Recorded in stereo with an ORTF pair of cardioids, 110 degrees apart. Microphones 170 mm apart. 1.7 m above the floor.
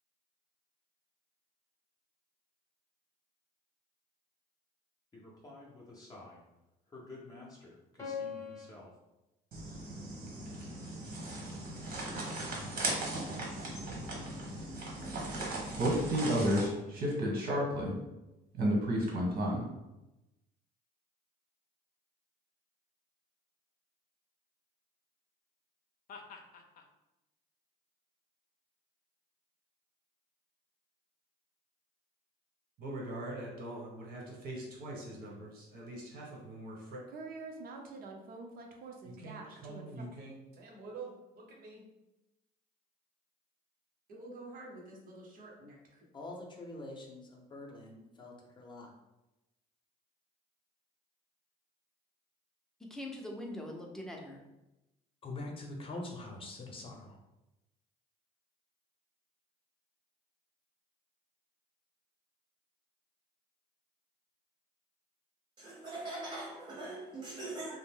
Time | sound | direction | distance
5.1 | a man speaking | 20° left | 0.6 m
8.0 | a piano | 20° left | 0.9 m
9.5 | crumpling | 65° right | 1.2 m
15.8 | a man speaking | 65° right | 1.2 m
26.1 | laughter | 55° left | 0.5 m
32.8 | a man speaking | 60° right | 1.1 m
37.1 | a woman speaking | 60° right | 0.6 m
39.0 | a man speaking | 70° right | 1.0 m
40.5 | a man speaking | 70° right | 1.0 m
44.1 | a woman speaking | 55° right | 1.0 m
46.1 | a man speaking | 25° left | 0.6 m
52.8 | a woman speaking | 5° left | 0.5 m
55.2 | a man speaking | 30° left | 0.7 m
65.6 | laughter | 30° right | 0.8 m